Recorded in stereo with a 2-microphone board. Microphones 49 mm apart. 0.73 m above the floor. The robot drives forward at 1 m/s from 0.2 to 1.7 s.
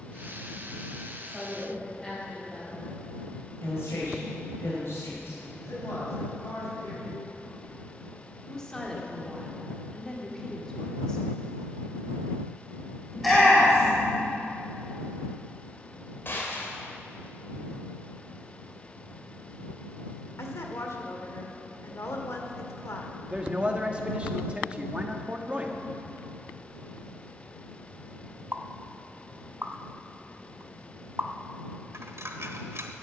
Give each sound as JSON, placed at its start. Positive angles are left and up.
{"t": 1.2, "sound": "a woman speaking", "side_deg": 10, "distance_m": 4.5}
{"t": 3.6, "sound": "a woman speaking", "side_deg": 65, "distance_m": 3.0}
{"t": 5.6, "sound": "a man speaking", "side_deg": 75, "distance_m": 5.5}
{"t": 8.5, "sound": "a woman speaking", "side_deg": 10, "distance_m": 2.0}
{"t": 13.1, "sound": "a shout", "side_deg": 0, "distance_m": 4.0}
{"t": 16.2, "sound": "a gunshot", "side_deg": 50, "distance_m": 2.0}
{"t": 20.4, "sound": "a woman speaking", "side_deg": 75, "distance_m": 1.9}
{"t": 23.2, "sound": "a man speaking", "side_deg": -25, "distance_m": 1.4}
{"t": 28.5, "sound": "a pop", "side_deg": -50, "distance_m": 1.1}
{"t": 31.9, "sound": "a dropped coin", "side_deg": -60, "distance_m": 1.1}